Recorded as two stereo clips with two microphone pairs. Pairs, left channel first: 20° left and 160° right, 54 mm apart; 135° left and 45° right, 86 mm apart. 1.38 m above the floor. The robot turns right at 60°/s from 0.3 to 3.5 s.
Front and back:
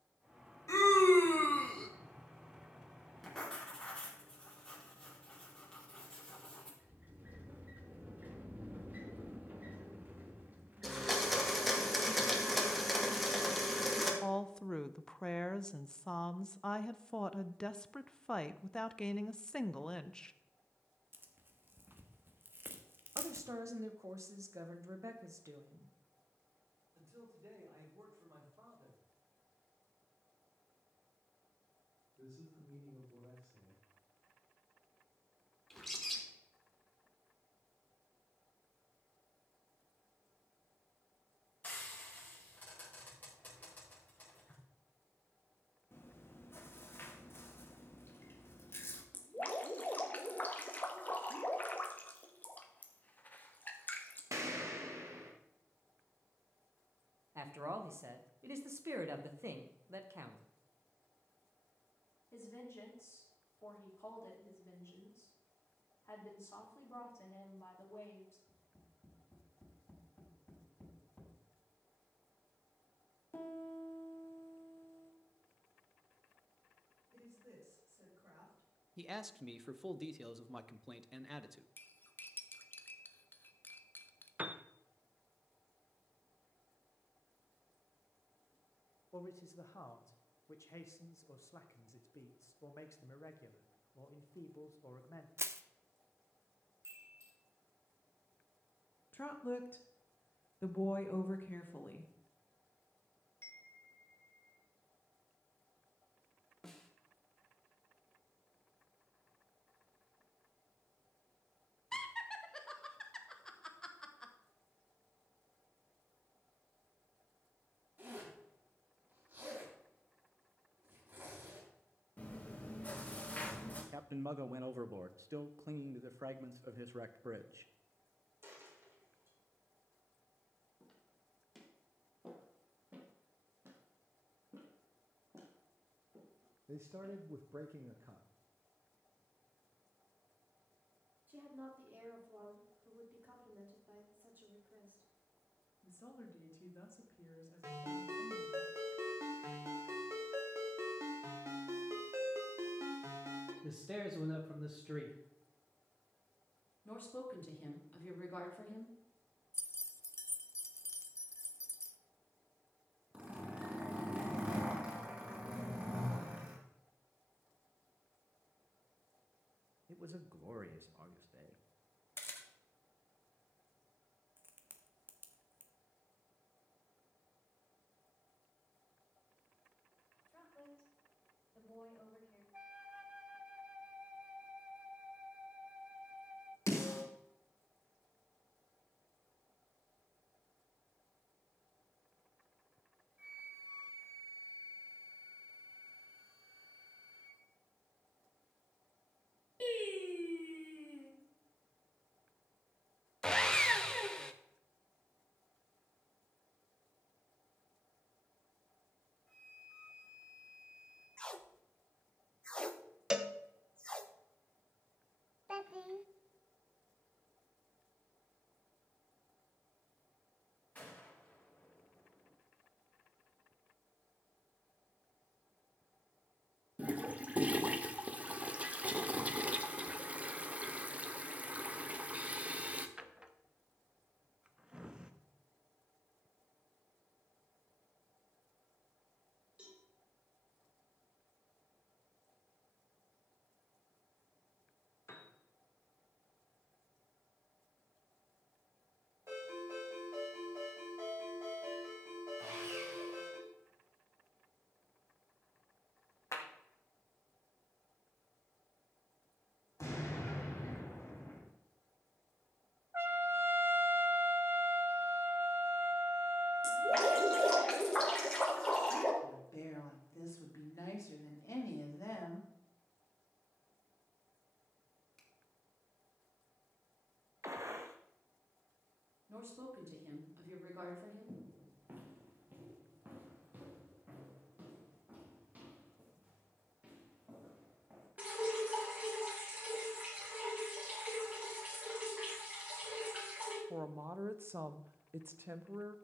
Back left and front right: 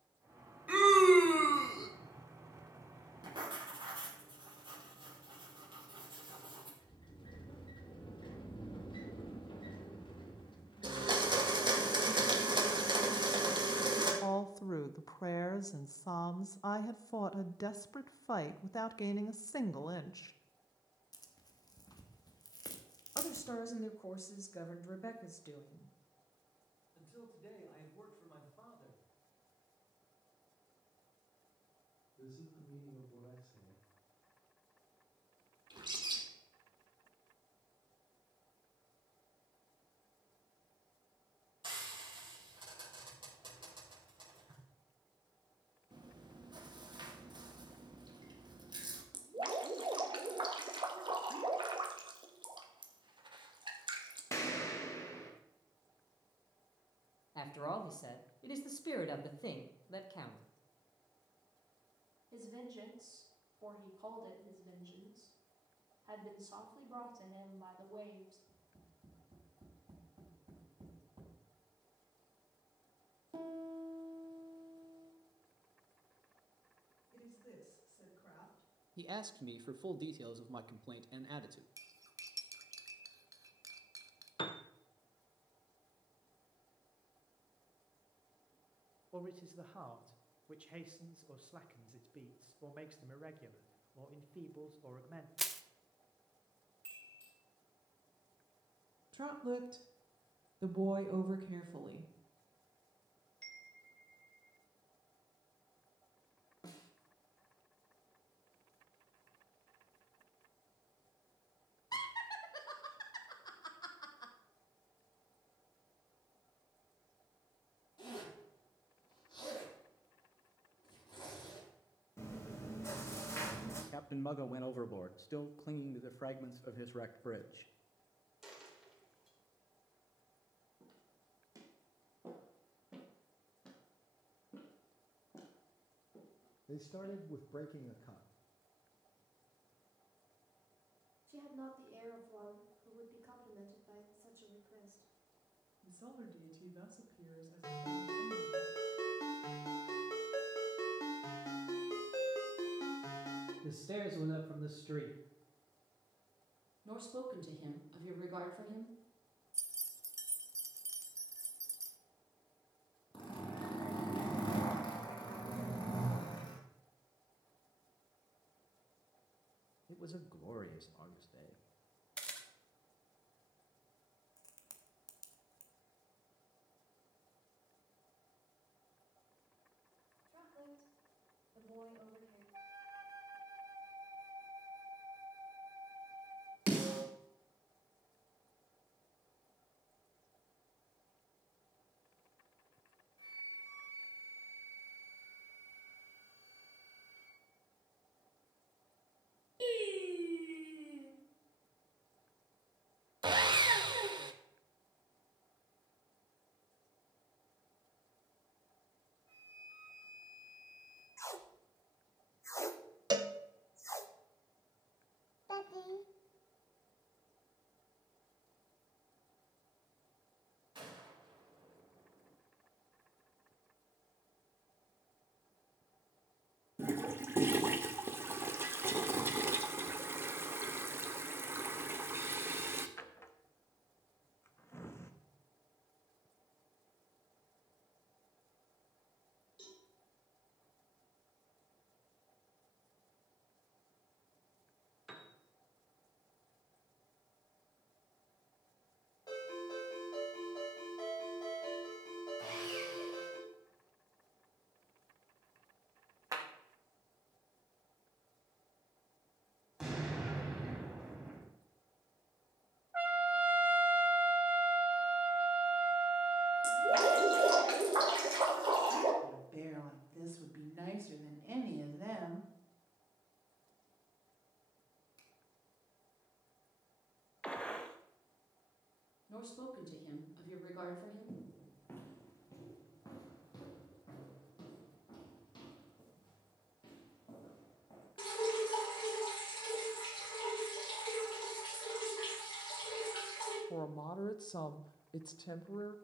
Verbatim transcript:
All through the prayers and psalms, I had fought a desperate fight without gaining a single inch. Other stars in their courses governed Rebecca's doing. Until today, I have worked for my father. This is the meaning of what I say. After all, he said, it is the spirit of the thing that counted. His vengeance, for he called it his vengeance, had been softly brought to him by the waves. It is this, said Kraft. He asked me for full details of my complaint and attitude. Or it is the heart, which hastens or slackens its beats, or makes them irregular, or enfeebles or augments. Trot looked the boy over carefully. Captain Mugga went overboard, still clinging to the fragments of his wrecked bridge. They started with breaking a cup. She had not the air of one who would be complimented by such a request. The solar deity thus appears as a The stairs went up from the street. Nor spoken to him of your regard for him? It was a glorious August day. Chocolate, the boy over here. Than any of them. Nor spoken to him of your regard for him? For a moderate sum, its temporary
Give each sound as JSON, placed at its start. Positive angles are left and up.
{"t": 0.7, "sound": "a scream", "azimuth_deg": 25, "distance_m": 2.5}
{"t": 3.2, "sound": "writing", "azimuth_deg": -70, "distance_m": 4.0}
{"t": 6.8, "sound": "a sliding door", "azimuth_deg": 145, "distance_m": 1.6}
{"t": 10.8, "sound": "a blender", "azimuth_deg": -70, "distance_m": 2.0}
{"t": 14.2, "sound": "a woman speaking", "azimuth_deg": 95, "distance_m": 0.6}
{"t": 21.1, "sound": "tearing paper", "azimuth_deg": 160, "distance_m": 1.1}
{"t": 23.1, "sound": "a woman speaking", "azimuth_deg": -170, "distance_m": 1.3}
{"t": 26.9, "sound": "a man speaking", "azimuth_deg": -160, "distance_m": 4.5}
{"t": 32.2, "sound": "a man speaking", "azimuth_deg": 170, "distance_m": 4.0}
{"t": 35.7, "sound": "a bird", "azimuth_deg": -65, "distance_m": 1.9}
{"t": 41.6, "sound": "frying", "azimuth_deg": -35, "distance_m": 4.5}
{"t": 45.9, "sound": "chewing", "azimuth_deg": -20, "distance_m": 1.5}
{"t": 49.1, "sound": "dripping", "azimuth_deg": -35, "distance_m": 1.3}
{"t": 54.3, "sound": "an explosion", "azimuth_deg": -175, "distance_m": 1.9}
{"t": 57.4, "sound": "a man speaking", "azimuth_deg": 170, "distance_m": 1.3}
{"t": 62.3, "sound": "a woman speaking", "azimuth_deg": -10, "distance_m": 4.0}
{"t": 68.5, "sound": "tapping", "azimuth_deg": -40, "distance_m": 5.5}
{"t": 73.3, "sound": "a piano", "azimuth_deg": -20, "distance_m": 2.5}
{"t": 77.1, "sound": "a woman speaking", "azimuth_deg": 180, "distance_m": 6.5}
{"t": 79.0, "sound": "a man speaking", "azimuth_deg": -80, "distance_m": 0.6}
{"t": 81.8, "sound": "cutlery clinking", "azimuth_deg": -10, "distance_m": 0.7}
{"t": 84.4, "sound": "a piano", "azimuth_deg": 140, "distance_m": 0.8}
{"t": 89.1, "sound": "a man speaking", "azimuth_deg": 30, "distance_m": 1.2}
{"t": 95.4, "sound": "crushing", "azimuth_deg": -135, "distance_m": 0.6}
{"t": 96.8, "sound": "a chime", "azimuth_deg": -160, "distance_m": 5.0}
{"t": 99.1, "sound": "a woman speaking", "azimuth_deg": -30, "distance_m": 1.1}
{"t": 103.4, "sound": "a chime", "azimuth_deg": 55, "distance_m": 1.2}
{"t": 106.6, "sound": "a snare drum", "azimuth_deg": 100, "distance_m": 1.4}
{"t": 111.9, "sound": "laughter", "azimuth_deg": 95, "distance_m": 1.6}
{"t": 118.0, "sound": "a zipper", "azimuth_deg": 155, "distance_m": 7.0}
{"t": 122.2, "sound": "chewing", "azimuth_deg": 80, "distance_m": 2.5}
{"t": 123.9, "sound": "a man speaking", "azimuth_deg": 180, "distance_m": 0.7}
{"t": 128.4, "sound": "a dropped coin", "azimuth_deg": -130, "distance_m": 3.0}
{"t": 130.8, "sound": "footsteps", "azimuth_deg": -50, "distance_m": 2.5}
{"t": 136.7, "sound": "a man speaking", "azimuth_deg": 170, "distance_m": 0.8}
{"t": 141.3, "sound": "a woman speaking", "azimuth_deg": -110, "distance_m": 3.0}
{"t": 145.8, "sound": "a woman speaking", "azimuth_deg": -20, "distance_m": 2.5}
{"t": 147.6, "sound": "a ringtone", "azimuth_deg": 180, "distance_m": 2.0}
{"t": 153.6, "sound": "a man speaking", "azimuth_deg": -80, "distance_m": 1.2}
{"t": 156.8, "sound": "a woman speaking", "azimuth_deg": -35, "distance_m": 3.0}
{"t": 159.5, "sound": "keys jangling", "azimuth_deg": 5, "distance_m": 0.6}
{"t": 163.1, "sound": "a zipper", "azimuth_deg": 130, "distance_m": 5.0}
{"t": 169.9, "sound": "a man speaking", "azimuth_deg": 160, "distance_m": 0.9}
{"t": 172.2, "sound": "a camera shutter", "azimuth_deg": 55, "distance_m": 1.5}
{"t": 174.4, "sound": "a crack", "azimuth_deg": 160, "distance_m": 1.1}
{"t": 180.3, "sound": "a woman speaking", "azimuth_deg": -50, "distance_m": 5.5}
{"t": 182.5, "sound": "a flute", "azimuth_deg": -90, "distance_m": 0.9}
{"t": 186.7, "sound": "a snare drum", "azimuth_deg": 25, "distance_m": 5.0}
{"t": 193.2, "sound": "a flute", "azimuth_deg": 135, "distance_m": 5.5}
{"t": 199.6, "sound": "singing", "azimuth_deg": -40, "distance_m": 3.5}
{"t": 203.2, "sound": "sawing", "azimuth_deg": -55, "distance_m": 0.8}
{"t": 209.3, "sound": "a flute", "azimuth_deg": -65, "distance_m": 4.0}
{"t": 211.2, "sound": "tape being pulled", "azimuth_deg": 90, "distance_m": 0.7}
{"t": 213.1, "sound": "a cowbell", "azimuth_deg": -85, "distance_m": 0.9}
{"t": 215.5, "sound": "a child speaking", "azimuth_deg": 135, "distance_m": 0.7}
{"t": 220.8, "sound": "a gunshot", "azimuth_deg": -35, "distance_m": 5.0}
{"t": 226.8, "sound": "a toilet flushing", "azimuth_deg": -105, "distance_m": 0.7}
{"t": 233.0, "sound": "a drawer", "azimuth_deg": 145, "distance_m": 0.8}
{"t": 239.6, "sound": "a cowbell", "azimuth_deg": 135, "distance_m": 5.0}
{"t": 245.1, "sound": "a piano", "azimuth_deg": 40, "distance_m": 1.9}
{"t": 249.3, "sound": "a ringtone", "azimuth_deg": 170, "distance_m": 6.5}
{"t": 252.4, "sound": "sawing", "azimuth_deg": 175, "distance_m": 5.5}
{"t": 256.3, "sound": "a clap", "azimuth_deg": 0, "distance_m": 2.0}
{"t": 259.8, "sound": "an explosion", "azimuth_deg": 35, "distance_m": 4.0}
{"t": 262.9, "sound": "a trumpet", "azimuth_deg": -120, "distance_m": 0.6}
{"t": 266.6, "sound": "dripping", "azimuth_deg": -55, "distance_m": 3.5}
{"t": 269.2, "sound": "a woman speaking", "azimuth_deg": 15, "distance_m": 2.5}
{"t": 275.2, "sound": "a finger snap", "azimuth_deg": 105, "distance_m": 3.0}
{"t": 277.4, "sound": "a gunshot", "azimuth_deg": -150, "distance_m": 1.1}
{"t": 279.3, "sound": "a woman speaking", "azimuth_deg": 165, "distance_m": 3.5}
{"t": 281.3, "sound": "footsteps", "azimuth_deg": -160, "distance_m": 1.7}
{"t": 288.2, "sound": "dripping", "azimuth_deg": 140, "distance_m": 4.0}
{"t": 293.7, "sound": "a woman speaking", "azimuth_deg": 160, "distance_m": 0.8}